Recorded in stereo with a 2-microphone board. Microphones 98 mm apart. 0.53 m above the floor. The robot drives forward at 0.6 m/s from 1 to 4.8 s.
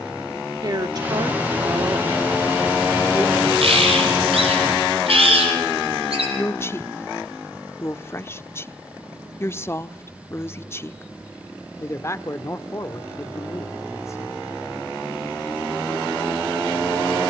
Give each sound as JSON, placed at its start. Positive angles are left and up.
{"t": 0.6, "sound": "a woman speaking", "side_deg": -40, "distance_m": 1.3}
{"t": 3.6, "sound": "a bird", "side_deg": -70, "distance_m": 9.0}
{"t": 6.4, "sound": "a woman speaking", "side_deg": 25, "distance_m": 0.9}
{"t": 11.8, "sound": "a man speaking", "side_deg": 30, "distance_m": 1.1}